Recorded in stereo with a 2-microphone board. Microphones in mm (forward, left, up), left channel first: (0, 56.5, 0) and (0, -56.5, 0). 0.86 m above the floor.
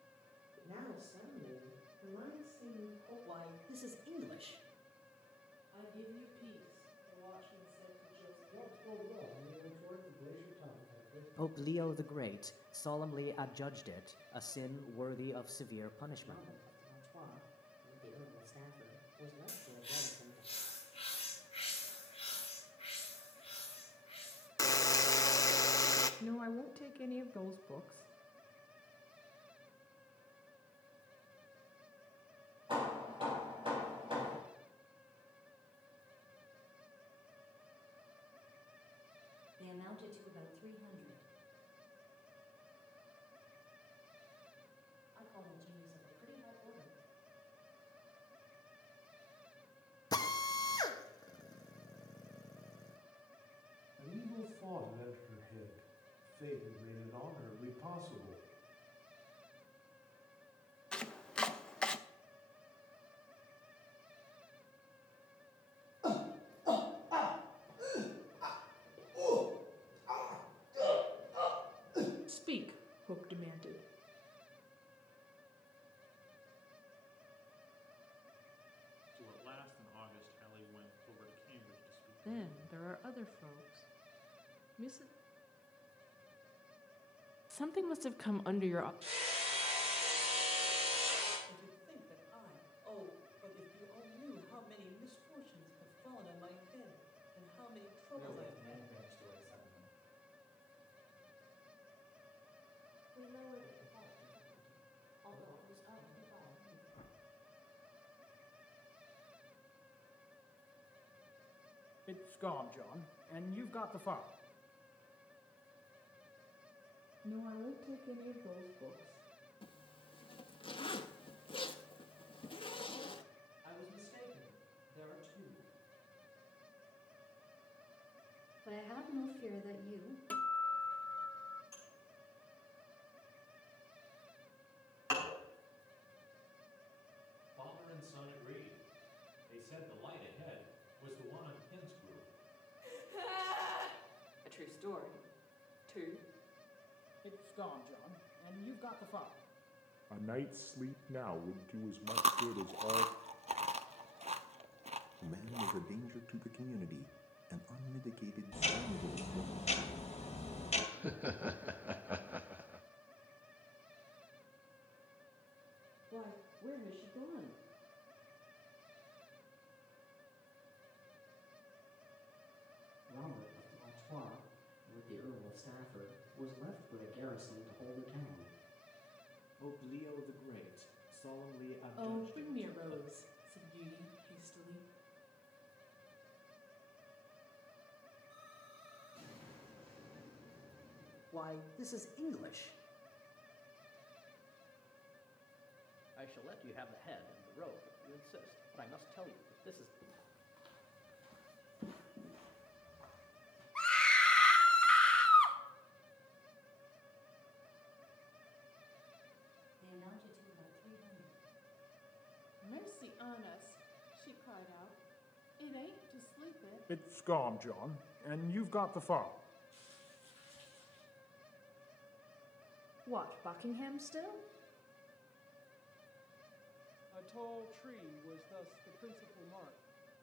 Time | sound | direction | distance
0.6 | a woman speaking | 70° right (ahead or behind) | 2.5 m
3.2 | a man speaking | 60° right (ahead or behind) | 2.0 m
5.7 | a woman speaking | 55° right (ahead or behind) | 6 m
8.5 | a man speaking | 70° right (ahead or behind) | 4 m
11.4 | a man speaking | 35° left (ahead or behind) | 0.6 m
16.2 | a man speaking | 70° right (ahead or behind) | 2.5 m
19.5 | a bird | 60° left (ahead or behind) | 1.9 m
24.6 | a buzzer | 30° left (ahead or behind) | 0.7 m
26.2 | a woman speaking | 15° left (ahead or behind) | 0.9 m
32.7 | hammering | 50° right (ahead or behind) | 4 m
39.6 | a woman speaking | 75° right (ahead or behind) | 4 m
45.1 | a woman speaking | 20° right (ahead or behind) | 5 m
50.1 | a drill | 35° left (ahead or behind) | 1.0 m
54.0 | a man speaking | 30° right (ahead or behind) | 2.5 m
60.9 | chopping | 10° left (ahead or behind) | 0.6 m
66.0 | a shout | 40° right (ahead or behind) | 2.5 m
72.3 | a woman speaking | 55° right (ahead or behind) | 1.3 m
79.2 | a man speaking | 20° right (ahead or behind) | 2 m
82.2 | a woman speaking | 10° right (ahead or behind) | 0.7 m
87.5 | a woman speaking | centre (ahead or behind) | 0.5 m
89.0 | hammering | 65° right (ahead or behind) | 3 m
91.5 | a man speaking | 5° right (ahead or behind) | 3.5 m
98.2 | a man speaking | 30° right (ahead or behind) | 3 m
103.2 | a woman speaking | 50° right (ahead or behind) | 3 m
106.9 | a whoosh | 75° left (ahead or behind) | 1.1 m
112.1 | a man speaking | 15° left (ahead or behind) | 0.8 m
117.2 | a woman speaking | 40° right (ahead or behind) | 1.6 m
119.6 | a zipper | 50° left (ahead or behind) | 0.8 m
123.6 | a woman speaking | 85° right | 6 m
128.7 | a woman speaking | 5° left (ahead or behind) | 2.5 m
130.3 | a guitar | 15° left (ahead or behind) | 0.5 m
131.7 | dishes clattering | 25° right (ahead or behind) | 4.5 m
137.6 | a man speaking | 80° right | 5.5 m
142.8 | a gasp | 25° right (ahead or behind) | 1.7 m
144.4 | a woman speaking | 5° left (ahead or behind) | 2.5 m
147.2 | a man speaking | 45° left (ahead or behind) | 1.1 m
150.1 | a man speaking | 20° right (ahead or behind) | 0.5 m
152.1 | chewing | 75° right (ahead or behind) | 0.5 m
155.2 | a man speaking | 25° right (ahead or behind) | 0.8 m
158.5 | ticking | 75° left (ahead or behind) | 1.9 m
160.9 | laughter | 15° right (ahead or behind) | 0.5 m
166.1 | a woman speaking | 60° right (ahead or behind) | 1.5 m
173.1 | a man speaking | 80° right | 7 m
179.6 | a man speaking | 65° left (ahead or behind) | 1.3 m
182.0 | a woman speaking | 55° right (ahead or behind) | 1.9 m
188.3 | an explosion | 55° right (ahead or behind) | 4.5 m
191.3 | a man speaking | 25° left (ahead or behind) | 1.2 m
196.2 | a man speaking | 10° left (ahead or behind) | 1.2 m
200.0 | footsteps | 40° right (ahead or behind) | 2.5 m
203.8 | a scream | 10° left (ahead or behind) | 1.3 m
209.8 | a woman speaking | 80° right | 6 m
212.6 | a woman speaking | 45° left (ahead or behind) | 1.2 m
216.9 | a man speaking | 20° left (ahead or behind) | 0.5 m
219.7 | crumpling | 70° right (ahead or behind) | 6.5 m
223.1 | a woman speaking | 25° right (ahead or behind) | 1.0 m
227.1 | a woman speaking | 5° right (ahead or behind) | 0.9 m